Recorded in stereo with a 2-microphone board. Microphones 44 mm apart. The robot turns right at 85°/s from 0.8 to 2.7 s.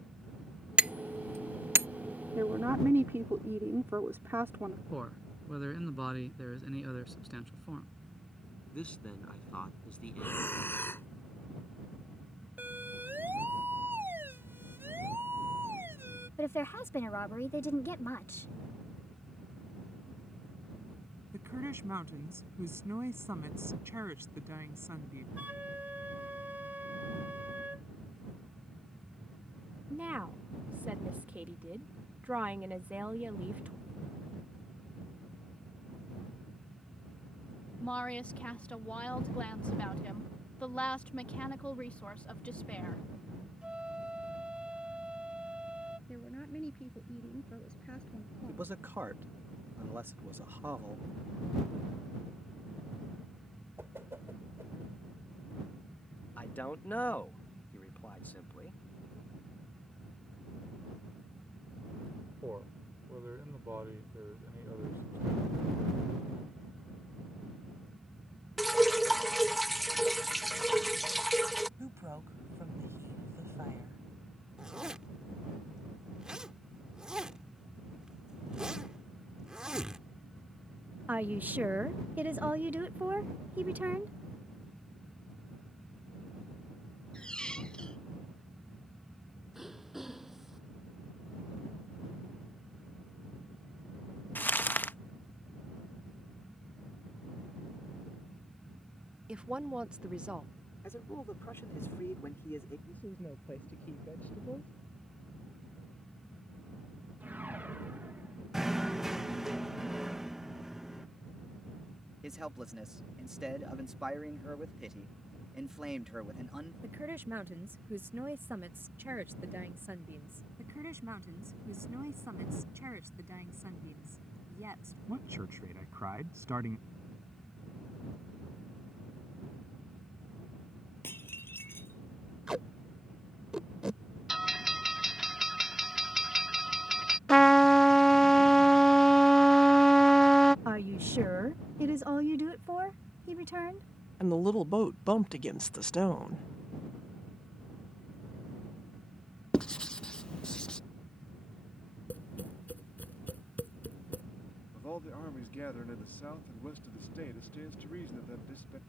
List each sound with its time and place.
0.8 s hammering: 25° right (ahead or behind); by 1.9 s 60° right (ahead or behind)
2.4 s a woman speaking: 80° right; by 4.8 s 60° right (ahead or behind)
4.9 s a man speaking: centre (ahead or behind)
8.7 s a man speaking: 25° left (ahead or behind)
10.2 s breathing: 55° left (ahead or behind)
12.6 s a siren: 45° right (ahead or behind); by 16.3 s 60° right (ahead or behind)
16.4 s a woman speaking: 70° left (ahead or behind)
21.3 s a woman speaking: 70° right (ahead or behind)
25.4 s a flute: 40° right (ahead or behind)
29.9 s a woman speaking: 35° right (ahead or behind)
37.8 s a woman speaking: 30° left (ahead or behind)
43.6 s a flute: 25° right (ahead or behind)
46.1 s a woman speaking: 20° left (ahead or behind)
48.5 s a man speaking: 55° right (ahead or behind)
53.8 s a whoosh: 65° right (ahead or behind)
56.4 s a man speaking: 40° left (ahead or behind)
62.4 s a man speaking: 60° right (ahead or behind)
68.6 s dripping: centre (ahead or behind)
71.8 s a woman speaking: 80° right
74.6 s a zipper: 15° right (ahead or behind)
81.1 s a woman speaking: 40° right (ahead or behind)
87.1 s a squeak: 20° left (ahead or behind)
89.5 s throat clearing: 5° right (ahead or behind)
94.3 s crumpling: 45° left (ahead or behind)
99.3 s a woman speaking: 25° right (ahead or behind)
100.8 s a man speaking: 70° left (ahead or behind)
102.9 s a woman speaking: 35° left (ahead or behind)
107.2 s a whoosh: 40° right (ahead or behind)
108.5 s knocking: 10° right (ahead or behind)
112.2 s a man speaking: 10° right (ahead or behind)
116.8 s a woman speaking: 50° right (ahead or behind)
120.6 s a woman speaking: 75° right (ahead or behind)
125.1 s a man speaking: 85° right
131.0 s dishes clattering: 60° left (ahead or behind)
132.5 s tape being pulled: 15° right (ahead or behind)
134.3 s a bell: 10° right (ahead or behind)
137.3 s a trumpet: 10° left (ahead or behind)
140.7 s a woman speaking: 70° right (ahead or behind)
144.2 s a woman speaking: 20° left (ahead or behind)
149.5 s writing: 20° left (ahead or behind)
152.1 s tapping: 40° left (ahead or behind)
154.7 s a man speaking: 40° left (ahead or behind)